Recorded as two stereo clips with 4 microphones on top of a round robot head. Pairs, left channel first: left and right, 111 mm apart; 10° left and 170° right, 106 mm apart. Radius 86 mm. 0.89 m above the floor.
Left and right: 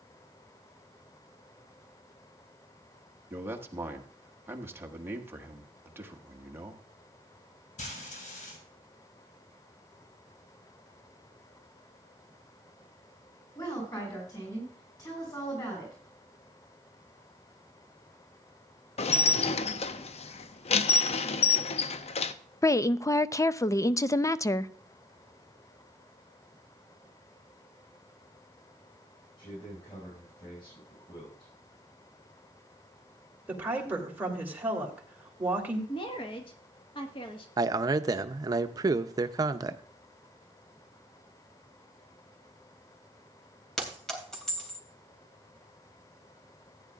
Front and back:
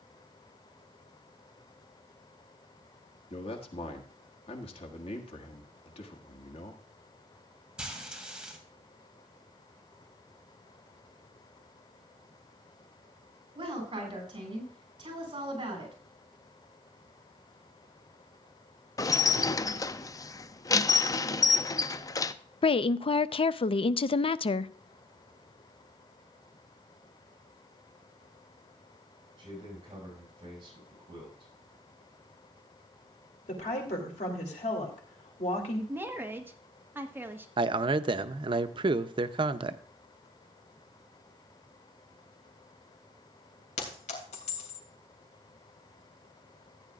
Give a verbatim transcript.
No, that's mine. I must have a name for him, a different one, you know? Well, cried D'Artagnan, tell us all about it. Pray inquire carefully into the matter. She then covered her face with a quilt. The piper from his hillock, walking... Marriage? I fairly... I honor them, and I approve their conduct.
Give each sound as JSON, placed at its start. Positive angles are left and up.
{"t": 3.3, "sound": "a man speaking", "azimuth_deg": -25, "distance_m": 1.6}
{"t": 7.8, "sound": "frying", "azimuth_deg": 105, "distance_m": 2.5}
{"t": 13.6, "sound": "a woman speaking", "azimuth_deg": 150, "distance_m": 6.0}
{"t": 19.0, "sound": "dishes clattering", "azimuth_deg": 65, "distance_m": 0.5}
{"t": 22.6, "sound": "a woman speaking", "azimuth_deg": 30, "distance_m": 0.5}
{"t": 29.4, "sound": "a man speaking", "azimuth_deg": 145, "distance_m": 8.5}
{"t": 33.5, "sound": "a woman speaking", "azimuth_deg": -15, "distance_m": 3.0}
{"t": 35.9, "sound": "a woman speaking", "azimuth_deg": 120, "distance_m": 1.4}
{"t": 37.6, "sound": "a man speaking", "azimuth_deg": -140, "distance_m": 0.6}
{"t": 43.8, "sound": "a clink", "azimuth_deg": 5, "distance_m": 3.0}